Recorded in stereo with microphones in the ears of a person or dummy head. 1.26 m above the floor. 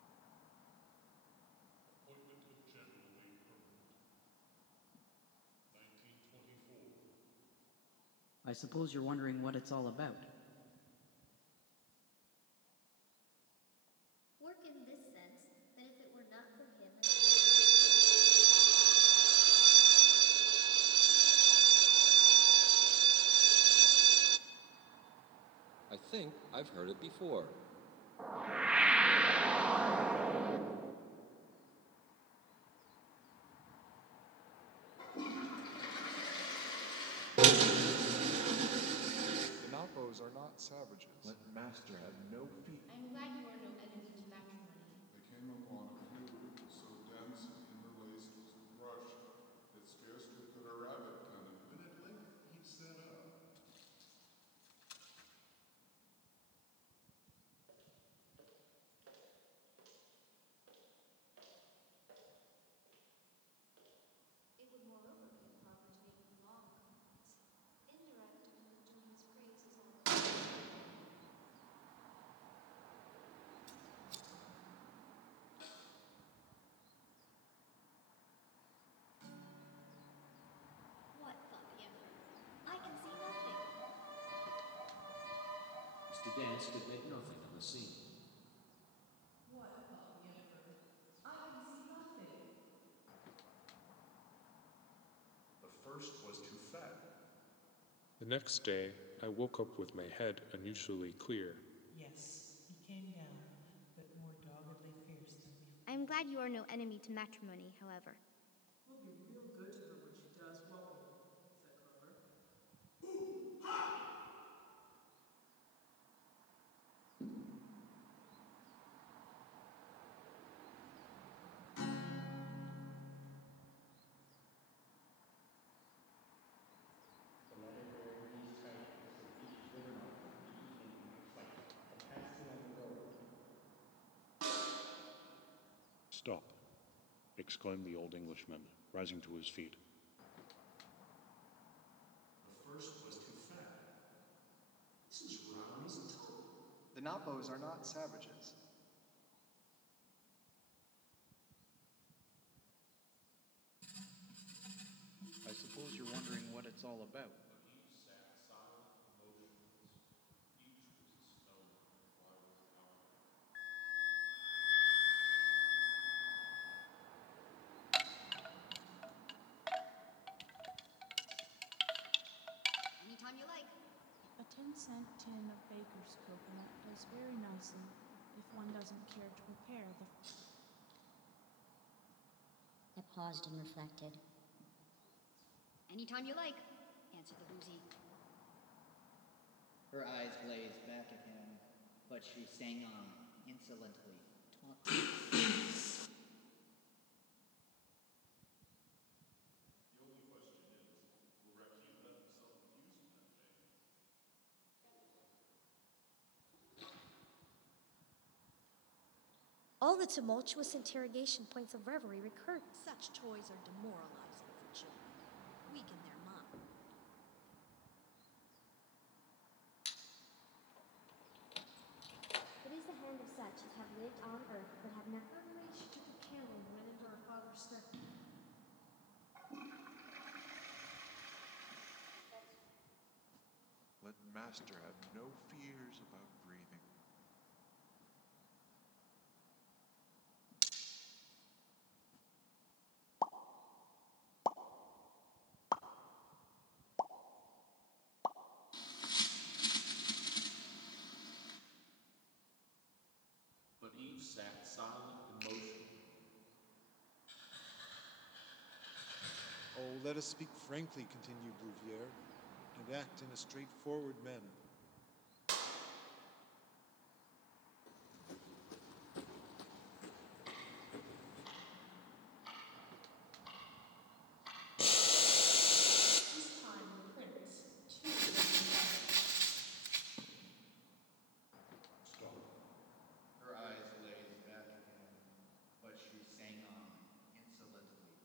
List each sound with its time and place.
1.9 s a man speaking: 35° right (ahead or behind), 6.5 m
8.4 s a man speaking: 90° left, 0.6 m
14.4 s a woman speaking: 70° left (ahead or behind), 3.5 m
17.0 s a bell: 20° right (ahead or behind), 0.5 m
25.9 s a man speaking: 30° right (ahead or behind), 0.8 m
28.2 s a whoosh: 5° right (ahead or behind), 1.0 m
35.0 s a toilet flushing: 25° left (ahead or behind), 5.5 m
37.4 s a drill: 40° right (ahead or behind), 1.9 m
39.6 s a man speaking: 30° right (ahead or behind), 0.8 m
41.2 s a man speaking: 35° right (ahead or behind), 1.6 m
42.9 s a woman speaking: centre (ahead or behind), 5.5 m
45.1 s a man speaking: 25° left (ahead or behind), 7.5 m
51.6 s a man speaking: 35° left (ahead or behind), 9 m
53.5 s sawing: 80° left, 3.5 m
57.7 s footsteps: 80° right, 7 m; by 64.0 s 70° right (ahead or behind), 10.5 m
64.6 s a woman speaking: 85° right, 6 m
70.1 s a gunshot: 70° right (ahead or behind), 3 m
73.7 s scissors: 40° right (ahead or behind), 2.5 m
75.6 s a snare drum: 50° left (ahead or behind), 4 m
79.2 s a guitar: 65° right (ahead or behind), 3 m
81.1 s a woman speaking: 35° left (ahead or behind), 3 m
82.8 s a violin: 20° right (ahead or behind), 6 m
86.1 s a man speaking: 55° left (ahead or behind), 2 m
89.5 s a woman speaking: 70° right (ahead or behind), 6 m
95.6 s a man speaking: 15° left (ahead or behind), 5 m
98.2 s a man speaking: 30° left (ahead or behind), 0.6 m
101.9 s a woman speaking: 40° left (ahead or behind), 4.5 m
105.9 s a woman speaking: 50° left (ahead or behind), 0.5 m
108.9 s a woman speaking: 80° right, 9.5 m
113.0 s a shout: 85° left, 3.5 m
117.2 s a thud: 10° left (ahead or behind), 8.5 m
121.8 s a guitar: 75° left (ahead or behind), 2.5 m
127.5 s a man speaking: 5° left (ahead or behind), 6.5 m
132.2 s a thud: 30° right (ahead or behind), 1.1 m
134.4 s a snare drum: 80° right, 9 m
136.1 s a man speaking: 40° left (ahead or behind), 0.5 m
142.4 s a man speaking: 60° right (ahead or behind), 9.5 m
146.9 s a man speaking: 5° left (ahead or behind), 2 m
153.8 s writing: 10° left (ahead or behind), 1.8 m
155.4 s a man speaking: 10° right (ahead or behind), 1.0 m
157.5 s a man speaking: 30° left (ahead or behind), 6.5 m
163.6 s a flute: 55° left (ahead or behind), 0.8 m
167.9 s a chime: centre (ahead or behind), 0.6 m
173.0 s a woman speaking: 75° left (ahead or behind), 1.7 m
174.4 s a woman speaking: 90° right, 0.8 m
180.2 s tape being pulled: 55° right (ahead or behind), 5.5 m
183.0 s a woman speaking: 25° right (ahead or behind), 1.1 m
185.9 s a woman speaking: 50° left (ahead or behind), 1.2 m
189.9 s a man speaking: 35° left (ahead or behind), 1.6 m
194.8 s throat clearing: 70° left (ahead or behind), 0.6 m
199.9 s a man speaking: 85° right, 9 m
204.8 s a drawer: 35° left (ahead or behind), 5.5 m
209.8 s a woman speaking: 75° right (ahead or behind), 0.5 m
212.7 s a woman speaking: 70° right (ahead or behind), 1.0 m
216.5 s a thud: 10° right (ahead or behind), 3 m
219.8 s a squeak: 30° left (ahead or behind), 0.6 m
222.6 s a woman speaking: 25° left (ahead or behind), 1.2 m
225.3 s a woman speaking: 75° left (ahead or behind), 2 m
227.9 s an explosion: 40° right (ahead or behind), 6.5 m
229.3 s a toilet flushing: 15° right (ahead or behind), 2.5 m
232.3 s a drawer: 25° right (ahead or behind), 2.5 m
234.0 s a man speaking: centre (ahead or behind), 1.1 m
240.6 s breaking glass: 70° right (ahead or behind), 2.5 m
243.2 s a pop: 20° left (ahead or behind), 0.6 m
248.7 s a bird: 20° left (ahead or behind), 1.2 m
253.8 s a man speaking: 70° right (ahead or behind), 2.5 m
255.4 s a finger snap: 10° right (ahead or behind), 7.5 m
257.3 s breathing: 10° left (ahead or behind), 9 m
259.8 s a man speaking: centre (ahead or behind), 0.6 m
265.5 s a clap: 70° right (ahead or behind), 3.5 m
267.9 s running footsteps: 50° left (ahead or behind), 3 m; by 271.4 s 40° left (ahead or behind), 5 m
270.4 s ticking: 5° right (ahead or behind), 8.5 m
274.8 s boiling: 30° left (ahead or behind), 1.1 m
276.3 s a woman speaking: 35° right (ahead or behind), 6.5 m
278.0 s crumpling: 20° right (ahead or behind), 2.0 m
282.1 s a man speaking: 60° left (ahead or behind), 4 m
283.4 s a man speaking: 10° right (ahead or behind), 7 m